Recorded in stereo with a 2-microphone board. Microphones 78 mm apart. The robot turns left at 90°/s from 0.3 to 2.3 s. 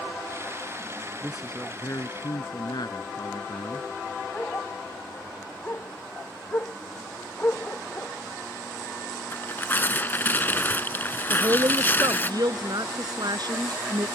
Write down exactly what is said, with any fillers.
This is a very painful matter, Polygon. The hole in the stump yields not to slashing,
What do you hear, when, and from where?
1.2 s a man speaking: 160° right; by 3.9 s 100° left
4.3 s a dog barking: 25° left (ahead or behind)
9.3 s tearing paper: 25° left (ahead or behind)
11.3 s a woman speaking: 65° right (ahead or behind)